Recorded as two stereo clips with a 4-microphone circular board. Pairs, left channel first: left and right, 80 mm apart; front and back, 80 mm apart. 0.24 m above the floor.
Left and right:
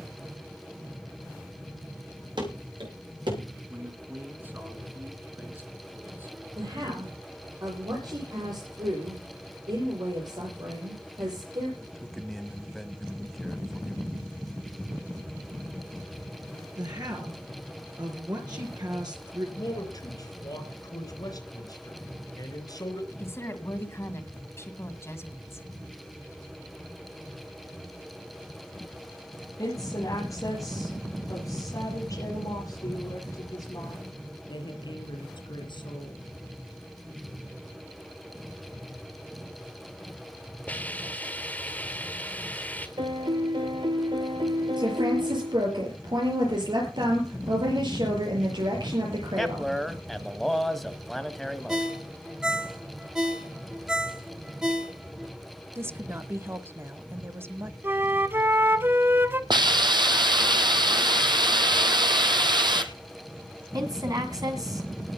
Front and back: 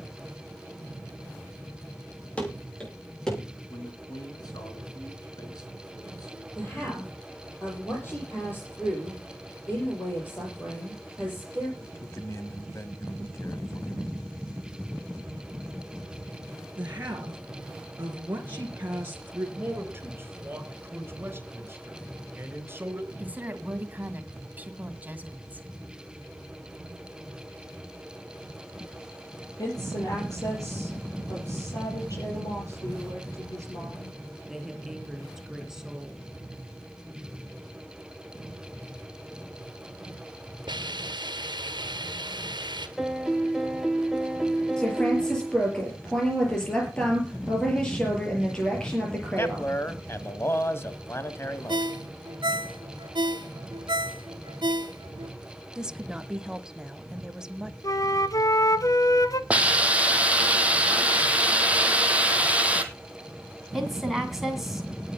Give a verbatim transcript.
The half of what she passed through in the way of suffering has scared The half of what she passed through multitudes flocked towards West Coast, and it so that consider it worthy conduct of people of Jesuits. It's an access of savage animosity left to his mind. They had angered its great soul. Sir Francis broke it, pointing with his left thumb over his shoulder in the direction of the cradle. Kepler and the laws of planetary motion. This could not be helped now, and there was much... Instant access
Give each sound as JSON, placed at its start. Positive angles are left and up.
{"t": 2.4, "sound": "running footsteps", "azimuth_deg": -75, "distance_m": 8.0}
{"t": 3.7, "sound": "a man speaking", "azimuth_deg": -30, "distance_m": 3.5}
{"t": 6.5, "sound": "a woman speaking", "azimuth_deg": -65, "distance_m": 7.5}
{"t": 11.8, "sound": "a man speaking", "azimuth_deg": 0, "distance_m": 1.4}
{"t": 16.8, "sound": "a woman speaking", "azimuth_deg": -120, "distance_m": 3.5}
{"t": 19.6, "sound": "a man speaking", "azimuth_deg": 110, "distance_m": 2.5}
{"t": 23.1, "sound": "a woman speaking", "azimuth_deg": 120, "distance_m": 2.0}
{"t": 29.6, "sound": "a woman speaking", "azimuth_deg": 40, "distance_m": 5.0}
{"t": 34.5, "sound": "a woman speaking", "azimuth_deg": 95, "distance_m": 4.0}
{"t": 40.7, "sound": "a hiss", "azimuth_deg": 160, "distance_m": 1.8}
{"t": 43.0, "sound": "a piano", "azimuth_deg": -95, "distance_m": 1.2}
{"t": 44.8, "sound": "a woman speaking", "azimuth_deg": -80, "distance_m": 6.5}
{"t": 49.4, "sound": "a man speaking", "azimuth_deg": 5, "distance_m": 1.3}
{"t": 51.7, "sound": "a ringtone", "azimuth_deg": -170, "distance_m": 1.1}
{"t": 55.8, "sound": "a woman speaking", "azimuth_deg": -105, "distance_m": 1.1}
{"t": 57.8, "sound": "a flute", "azimuth_deg": -30, "distance_m": 0.7}
{"t": 59.5, "sound": "a hiss", "azimuth_deg": -105, "distance_m": 1.4}
{"t": 63.7, "sound": "a woman speaking", "azimuth_deg": -95, "distance_m": 2.0}